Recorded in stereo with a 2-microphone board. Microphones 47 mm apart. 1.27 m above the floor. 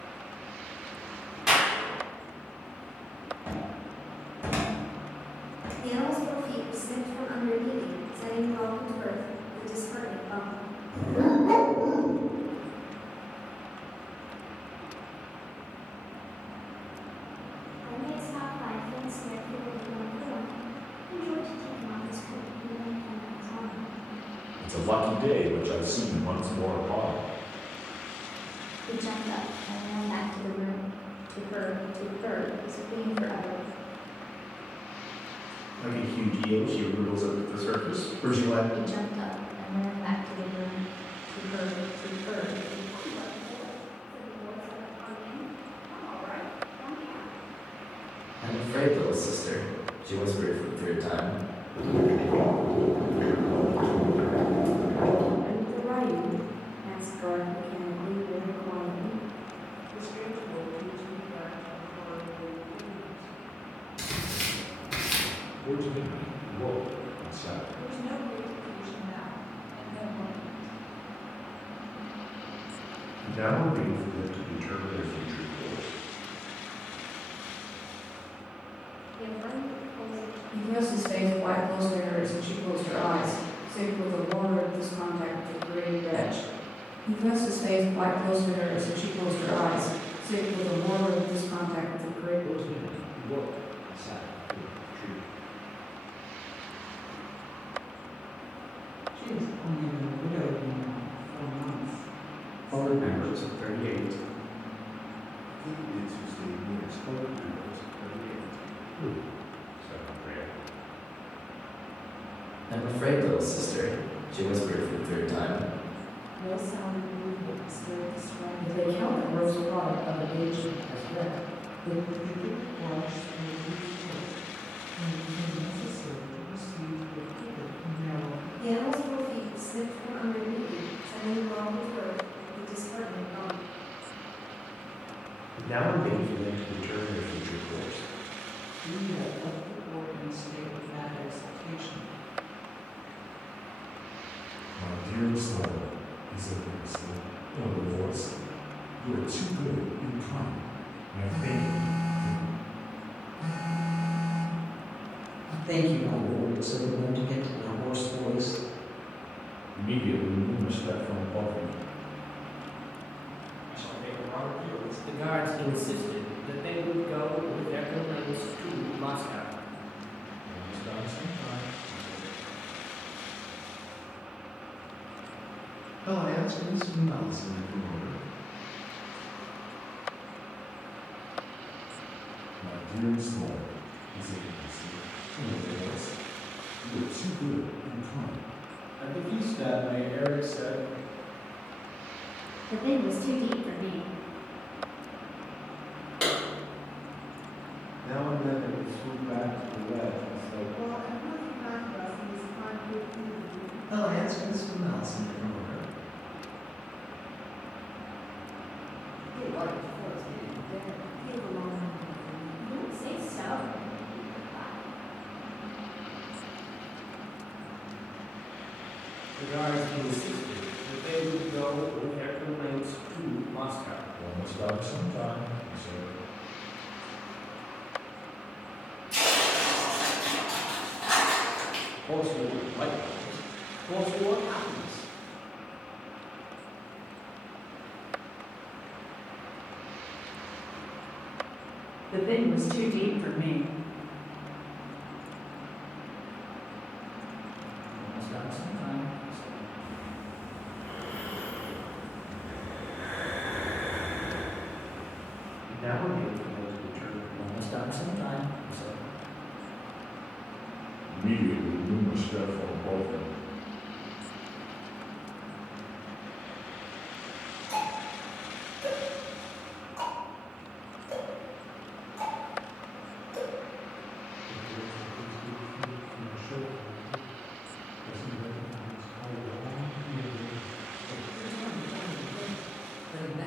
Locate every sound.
1.5 s a clap: 10° right (ahead or behind), 1.1 m
3.5 s a cupboard door: 40° right (ahead or behind), 0.5 m
5.8 s a woman speaking: 20° left (ahead or behind), 1.9 m
10.9 s a dog barking: 10° left (ahead or behind), 1.2 m
17.8 s a woman speaking: 80° right, 1.5 m
24.6 s a man speaking: 45° right (ahead or behind), 0.6 m
28.9 s a woman speaking: 65° left (ahead or behind), 0.6 m
35.8 s a man speaking: 15° left (ahead or behind), 1.1 m
38.7 s a woman speaking: 15° left (ahead or behind), 0.7 m
42.9 s a woman speaking: 10° right (ahead or behind), 0.6 m
48.4 s a man speaking: 55° right (ahead or behind), 1.4 m
51.8 s boiling: 35° left (ahead or behind), 1.0 m
55.4 s a woman speaking: 40° right (ahead or behind), 0.6 m
59.9 s a woman speaking: 65° left (ahead or behind), 0.9 m
64.0 s tearing paper: centre (ahead or behind), 0.7 m
65.7 s a man speaking: 80° left, 0.6 m
67.8 s a woman speaking: 5° right (ahead or behind), 0.9 m
73.2 s a man speaking: 10° right (ahead or behind), 0.9 m
79.2 s a woman speaking: 5° left (ahead or behind), 1.6 m
80.5 s a woman speaking: 25° left (ahead or behind), 1.4 m
87.1 s a woman speaking: 55° right (ahead or behind), 1.1 m
92.4 s a man speaking: 5° right (ahead or behind), 0.7 m
99.2 s a woman speaking: 5° right (ahead or behind), 0.6 m
102.7 s a man speaking: 10° left (ahead or behind), 1.1 m
105.5 s a man speaking: 60° right (ahead or behind), 1.4 m
107.1 s a man speaking: 70° right (ahead or behind), 0.6 m
109.0 s a man speaking: 15° right (ahead or behind), 1.0 m
112.7 s a man speaking: 10° left (ahead or behind), 1.2 m
116.4 s a woman speaking: 80° left, 0.8 m
118.6 s a woman speaking: 45° left (ahead or behind), 0.7 m
122.0 s a woman speaking: 10° left (ahead or behind), 1.9 m
128.6 s a woman speaking: 50° left (ahead or behind), 1.9 m
135.6 s a man speaking: 75° left (ahead or behind), 0.6 m
138.8 s a woman speaking: 35° left (ahead or behind), 1.9 m
144.8 s a man speaking: 50° left (ahead or behind), 2.0 m
151.3 s a phone buzzing: 10° left (ahead or behind), 0.5 m
155.7 s a woman speaking: 70° right (ahead or behind), 1.1 m
159.7 s a man speaking: 50° left (ahead or behind), 1.9 m
163.7 s a man speaking: 75° right (ahead or behind), 1.4 m
165.1 s a man speaking: 40° right (ahead or behind), 0.6 m
170.4 s a man speaking: 10° left (ahead or behind), 1.2 m
176.1 s a man speaking: 40° left (ahead or behind), 0.7 m
182.6 s a man speaking: 60° left (ahead or behind), 2.0 m
189.0 s a man speaking: 35° left (ahead or behind), 1.7 m
192.7 s a woman speaking: 55° right (ahead or behind), 0.8 m
196.2 s a clap: 20° left (ahead or behind), 1.5 m
198.0 s a man speaking: 60° left (ahead or behind), 1.1 m
200.8 s a woman speaking: 40° left (ahead or behind), 1.8 m
203.9 s a man speaking: 55° right (ahead or behind), 1.1 m
209.3 s a woman speaking: 25° left (ahead or behind), 1.7 m
211.2 s a woman speaking: 45° left (ahead or behind), 0.5 m
212.6 s a woman speaking: 60° right (ahead or behind), 1.0 m
219.4 s a man speaking: 70° left (ahead or behind), 1.0 m
224.2 s a man speaking: 60° left (ahead or behind), 1.8 m
229.1 s tearing paper: 10° left (ahead or behind), 1.0 m
232.0 s a man speaking: 30° left (ahead or behind), 0.6 m
242.1 s a woman speaking: 60° left (ahead or behind), 0.8 m
247.9 s a man speaking: 75° right (ahead or behind), 1.2 m
249.8 s breathing: 60° left (ahead or behind), 0.7 m
255.7 s a man speaking: 70° right (ahead or behind), 0.8 m
257.4 s a man speaking: 50° left (ahead or behind), 0.6 m
261.1 s a man speaking: 20° right (ahead or behind), 1.4 m
267.7 s ticking: 70° right (ahead or behind), 1.1 m
274.5 s a man speaking: 50° left (ahead or behind), 0.5 m
281.3 s a man speaking: 5° right (ahead or behind), 0.8 m